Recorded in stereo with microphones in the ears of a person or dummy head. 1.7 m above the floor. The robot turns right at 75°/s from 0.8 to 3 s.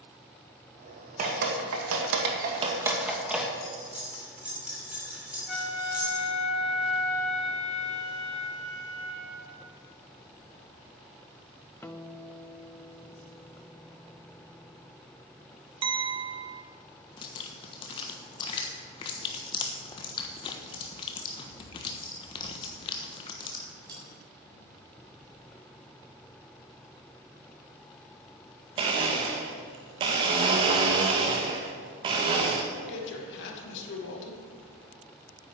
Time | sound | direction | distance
1.2 | dripping | 40° right (ahead or behind) | 1.9 m
3.6 | cutlery clinking | 10° right (ahead or behind) | 2.5 m
5.5 | a flute | centre (ahead or behind) | 6 m
11.8 | a guitar | 10° left (ahead or behind) | 0.7 m
15.8 | a clink | 25° right (ahead or behind) | 0.7 m
17.2 | dripping | 25° left (ahead or behind) | 1.2 m
23.9 | cutlery clinking | 20° right (ahead or behind) | 4 m
28.8 | a blender | 25° right (ahead or behind) | 1.0 m
32.7 | a man speaking | 60° left (ahead or behind) | 2.5 m